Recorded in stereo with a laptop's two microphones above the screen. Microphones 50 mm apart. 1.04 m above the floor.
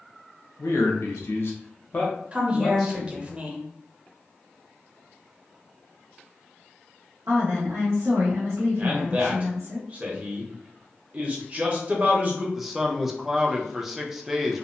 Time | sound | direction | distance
0.6 | a man speaking | 65° left (ahead or behind) | 0.8 m
2.3 | a woman speaking | 25° right (ahead or behind) | 0.6 m
7.3 | a woman speaking | 75° right (ahead or behind) | 1.0 m
8.8 | a man speaking | 35° right (ahead or behind) | 0.7 m
12.6 | a man speaking | 5° right (ahead or behind) | 0.6 m